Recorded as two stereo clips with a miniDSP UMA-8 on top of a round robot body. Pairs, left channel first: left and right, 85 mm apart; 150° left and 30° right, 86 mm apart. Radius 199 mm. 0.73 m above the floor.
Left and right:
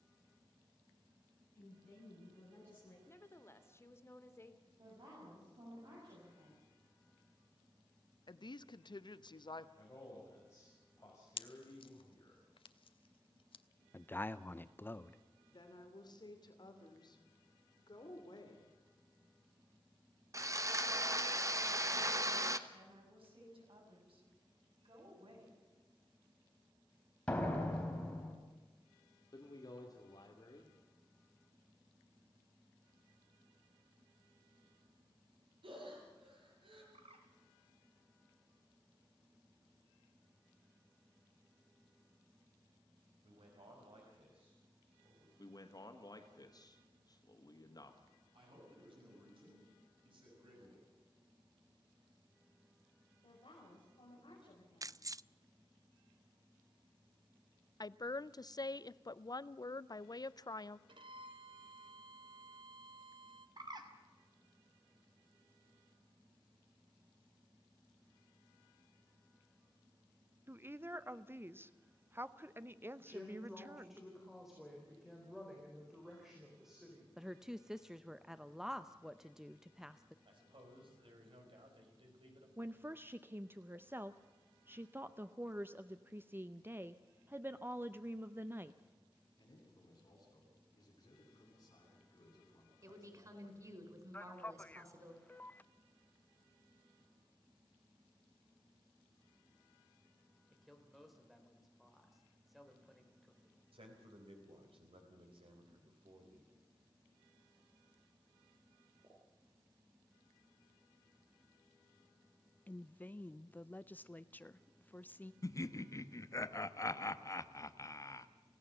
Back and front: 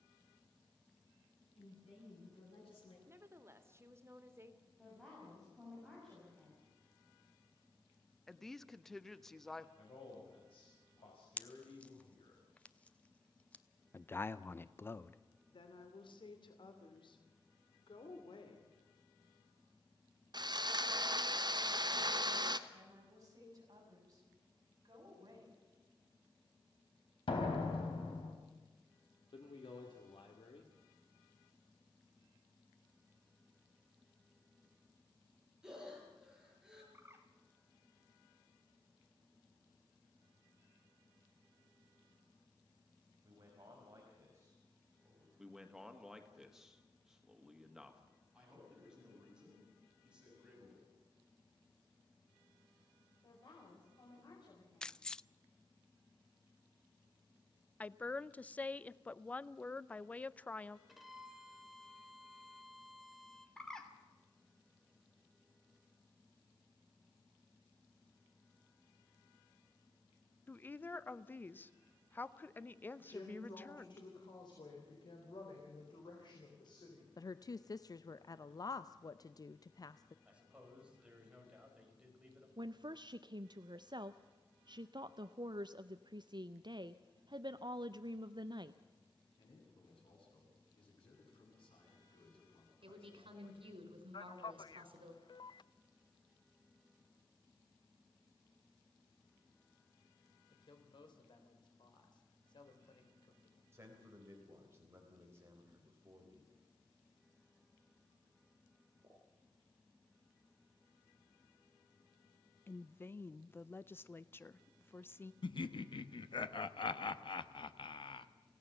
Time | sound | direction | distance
1.6 | a woman speaking | 160° left | 9 m
3.1 | a woman speaking | 30° left | 2 m
4.8 | a woman speaking | 125° right | 7 m
8.3 | a woman speaking | 65° left | 1.1 m
9.8 | a man speaking | 150° left | 6 m
11.4 | a pop | 75° left | 0.8 m
13.9 | a man speaking | 125° left | 0.8 m
15.5 | a woman speaking | 125° left | 2.5 m
20.3 | sawing | 45° right | 1.5 m
22.7 | a woman speaking | 75° right | 7.5 m
27.3 | a door slam | 165° left | 4 m
29.3 | a man speaking | 135° left | 2.5 m
35.6 | breathing | 110° right | 6 m
36.9 | a bird | 90° right | 0.6 m
43.2 | a man speaking | 85° right | 4.5 m
45.4 | a man speaking | 55° left | 1.9 m
48.3 | a man speaking | 110° right | 7.5 m
53.2 | a woman speaking | 120° left | 6 m
54.8 | keys jangling | 130° right | 0.5 m
57.8 | a woman speaking | 85° left | 0.8 m
60.9 | a violin | 120° right | 0.8 m
63.6 | a bird | 125° right | 2 m
70.5 | a woman speaking | 145° right | 1.1 m
73.0 | a woman speaking | 175° right | 4.5 m
77.2 | a woman speaking | 175° right | 0.8 m
80.2 | a man speaking | 105° right | 5.5 m
82.6 | a woman speaking | 30° right | 0.8 m
89.4 | a man speaking | 135° left | 9.5 m
92.8 | a woman speaking | 35° right | 4.5 m
94.1 | a man speaking | 155° left | 0.7 m
100.5 | a man speaking | straight behind | 3.5 m
103.7 | a man speaking | 90° right | 3.5 m
109.0 | a pop | 55° right | 9 m
112.7 | a woman speaking | 130° left | 0.8 m
115.4 | laughter | 140° left | 1.4 m